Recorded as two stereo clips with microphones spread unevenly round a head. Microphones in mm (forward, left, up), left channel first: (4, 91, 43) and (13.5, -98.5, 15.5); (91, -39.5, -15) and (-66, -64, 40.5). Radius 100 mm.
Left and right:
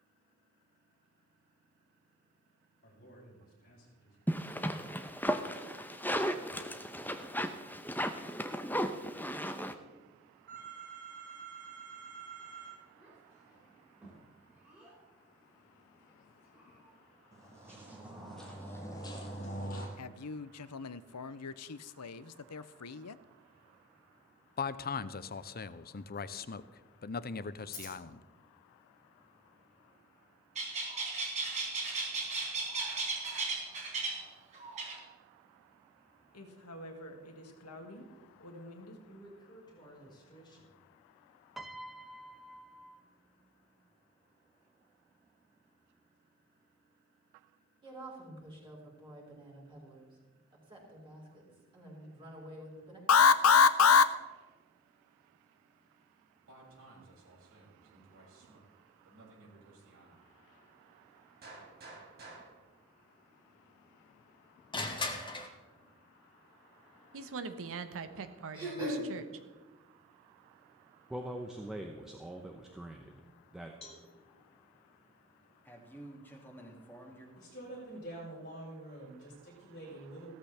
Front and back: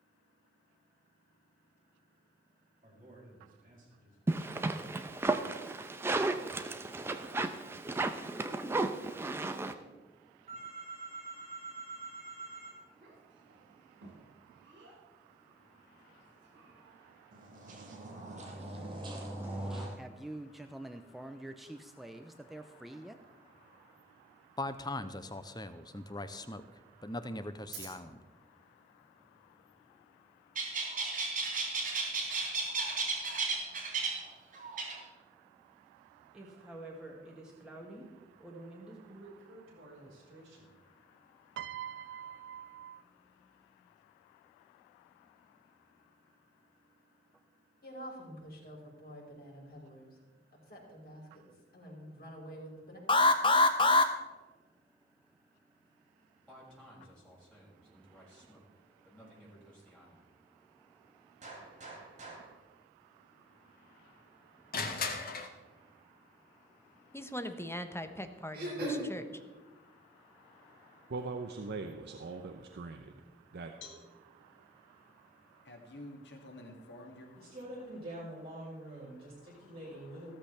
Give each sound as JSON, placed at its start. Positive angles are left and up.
{"t": 2.8, "sound": "a man speaking", "azimuth_deg": 135, "distance_m": 5.0}
{"t": 4.3, "sound": "a zipper", "azimuth_deg": 155, "distance_m": 0.5}
{"t": 10.5, "sound": "a phone ringing", "azimuth_deg": -120, "distance_m": 6.5}
{"t": 12.9, "sound": "a child speaking", "azimuth_deg": -170, "distance_m": 5.0}
{"t": 17.3, "sound": "footsteps", "azimuth_deg": -165, "distance_m": 3.5}
{"t": 20.0, "sound": "a man speaking", "azimuth_deg": 100, "distance_m": 0.5}
{"t": 24.6, "sound": "a man speaking", "azimuth_deg": 55, "distance_m": 0.5}
{"t": 27.7, "sound": "scissors", "azimuth_deg": 165, "distance_m": 6.0}
{"t": 30.6, "sound": "a bird", "azimuth_deg": -145, "distance_m": 3.5}
{"t": 36.3, "sound": "a woman speaking", "azimuth_deg": 100, "distance_m": 1.9}
{"t": 39.1, "sound": "a man speaking", "azimuth_deg": 165, "distance_m": 5.0}
{"t": 41.6, "sound": "a piano", "azimuth_deg": -170, "distance_m": 0.6}
{"t": 47.8, "sound": "a woman speaking", "azimuth_deg": -20, "distance_m": 5.0}
{"t": 53.1, "sound": "an alarm", "azimuth_deg": 80, "distance_m": 0.5}
{"t": 56.5, "sound": "a man speaking", "azimuth_deg": -75, "distance_m": 6.5}
{"t": 61.4, "sound": "a gunshot", "azimuth_deg": -130, "distance_m": 5.0}
{"t": 64.7, "sound": "crushing", "azimuth_deg": 25, "distance_m": 1.4}
{"t": 67.1, "sound": "a woman speaking", "azimuth_deg": -70, "distance_m": 1.1}
{"t": 68.5, "sound": "throat clearing", "azimuth_deg": -155, "distance_m": 7.0}
{"t": 71.1, "sound": "a man speaking", "azimuth_deg": -175, "distance_m": 0.8}
{"t": 73.8, "sound": "a cowbell", "azimuth_deg": 45, "distance_m": 1.9}
{"t": 75.7, "sound": "a man speaking", "azimuth_deg": 10, "distance_m": 2.5}
{"t": 77.3, "sound": "a woman speaking", "azimuth_deg": 140, "distance_m": 6.0}